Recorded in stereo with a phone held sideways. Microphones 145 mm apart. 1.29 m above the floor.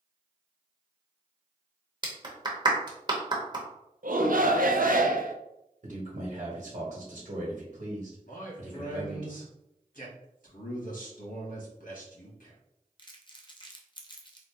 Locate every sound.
2.0 s a clap: 30° right (ahead or behind), 1.0 m
4.0 s a shout: 75° right (ahead or behind), 0.6 m
5.8 s a man speaking: 60° right (ahead or behind), 1.2 m
8.3 s a man speaking: 75° left (ahead or behind), 1.9 m
13.0 s crumpling: 35° left (ahead or behind), 0.6 m